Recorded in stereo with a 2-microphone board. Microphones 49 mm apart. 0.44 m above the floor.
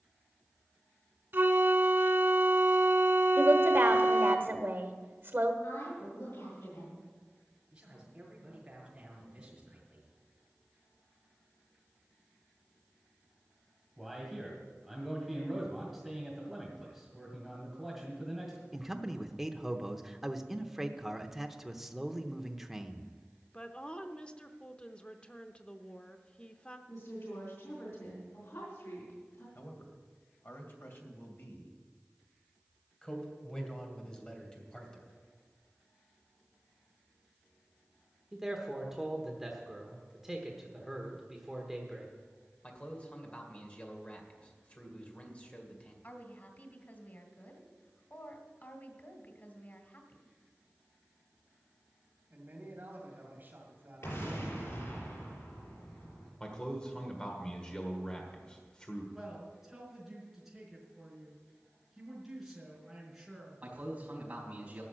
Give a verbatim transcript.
He looked about in an absent way, slowly. I will look after them. Besides, everybody bows down to Missus Knightley. Why here? I'm going to be in Rosemont, staying at the Fleming place, working on the collection for the next... In company with eight hobos, I was in a freight car attached to a slowly moving train. But on Mister Fulton's return to the wharf, he found Mister George Tiverton of High Street. However, our expression will be... Cope went on with his letter to Arthur. He therefore told the deaf girl to take it to the herd before daybreak. My clothes hung about me as yellow rags, through whose rents showed the tan. Are we happy because we are good? Or are we good because we are happy? And many an element have I shot at that. My clothes hung about me as yellow rags, through... Well, tell the Duke to take it for you. He would do so, I am sure. My clothes hung about me as yellow...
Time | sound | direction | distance
1.3 | a flute | 55° right (ahead or behind) | 0.7 m
3.4 | a woman speaking | 45° right (ahead or behind) | 1.3 m
5.6 | a woman speaking | 70° left (ahead or behind) | 7 m
7.7 | a man speaking | 15° right (ahead or behind) | 5.5 m
14.0 | a man speaking | centre (ahead or behind) | 2 m
18.7 | a man speaking | centre (ahead or behind) | 0.8 m
23.5 | a woman speaking | 25° left (ahead or behind) | 0.7 m
26.9 | a woman speaking | 75° left (ahead or behind) | 3.5 m
29.6 | a man speaking | 55° left (ahead or behind) | 2.5 m
33.0 | a man speaking | 20° left (ahead or behind) | 2.5 m
38.3 | a man speaking | 5° right (ahead or behind) | 1.3 m
42.6 | a man speaking | 30° left (ahead or behind) | 2 m
46.0 | a woman speaking | 40° left (ahead or behind) | 1.8 m
52.3 | a man speaking | 40° right (ahead or behind) | 3 m
54.0 | an explosion | 85° left | 5 m
56.4 | a man speaking | 20° left (ahead or behind) | 1.4 m
59.1 | a man speaking | 5° right (ahead or behind) | 4.5 m
63.6 | a man speaking | 25° right (ahead or behind) | 4 m